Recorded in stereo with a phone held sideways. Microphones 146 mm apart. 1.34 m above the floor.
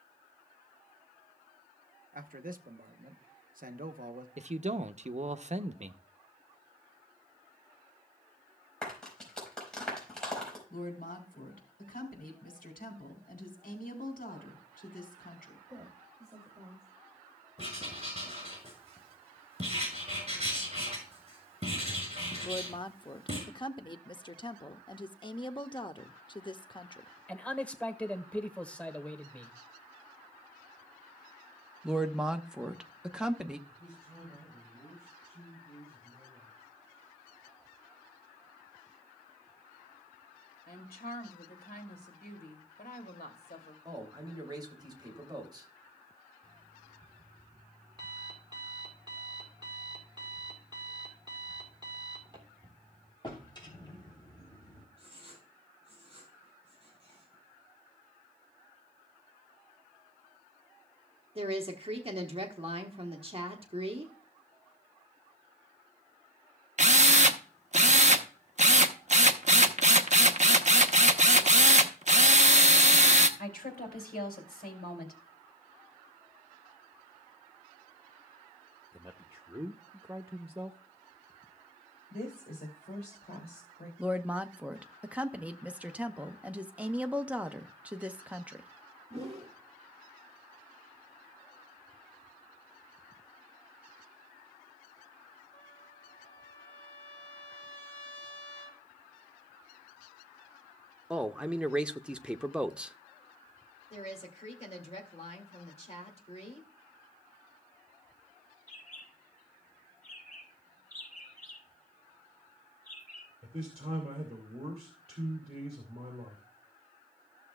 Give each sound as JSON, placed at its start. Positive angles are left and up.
{"t": 2.1, "sound": "a man speaking", "side_deg": -65, "distance_m": 0.8}
{"t": 4.4, "sound": "a man speaking", "side_deg": -50, "distance_m": 0.5}
{"t": 8.8, "sound": "a clap", "side_deg": 5, "distance_m": 4.5}
{"t": 10.7, "sound": "a woman speaking", "side_deg": 70, "distance_m": 3.5}
{"t": 15.7, "sound": "a woman speaking", "side_deg": -25, "distance_m": 2.5}
{"t": 17.6, "sound": "writing", "side_deg": -45, "distance_m": 5.5}
{"t": 22.4, "sound": "a woman speaking", "side_deg": 30, "distance_m": 0.7}
{"t": 27.3, "sound": "a man speaking", "side_deg": 10, "distance_m": 1.1}
{"t": 31.8, "sound": "a woman speaking", "side_deg": -5, "distance_m": 0.8}
{"t": 33.7, "sound": "a man speaking", "side_deg": -30, "distance_m": 6.5}
{"t": 40.7, "sound": "a woman speaking", "side_deg": 85, "distance_m": 2.0}
{"t": 43.9, "sound": "a man speaking", "side_deg": -30, "distance_m": 3.0}
{"t": 46.4, "sound": "an alarm clock", "side_deg": -30, "distance_m": 2.5}
{"t": 53.2, "sound": "a drawer", "side_deg": 30, "distance_m": 3.0}
{"t": 55.0, "sound": "writing", "side_deg": -40, "distance_m": 7.5}
{"t": 61.4, "sound": "a woman speaking", "side_deg": -40, "distance_m": 1.2}
{"t": 66.8, "sound": "a drill", "side_deg": -50, "distance_m": 0.8}
{"t": 73.4, "sound": "a woman speaking", "side_deg": 85, "distance_m": 2.5}
{"t": 78.9, "sound": "a man speaking", "side_deg": -15, "distance_m": 0.6}
{"t": 82.1, "sound": "a woman speaking", "side_deg": 85, "distance_m": 2.5}
{"t": 84.0, "sound": "a woman speaking", "side_deg": -10, "distance_m": 0.8}
{"t": 89.1, "sound": "a whoosh", "side_deg": -45, "distance_m": 1.7}
{"t": 95.5, "sound": "a trumpet", "side_deg": 65, "distance_m": 2.5}
{"t": 101.1, "sound": "a man speaking", "side_deg": -5, "distance_m": 0.6}
{"t": 103.9, "sound": "a woman speaking", "side_deg": 45, "distance_m": 2.0}
{"t": 108.7, "sound": "a bird", "side_deg": 60, "distance_m": 5.0}
{"t": 113.4, "sound": "a man speaking", "side_deg": -40, "distance_m": 2.5}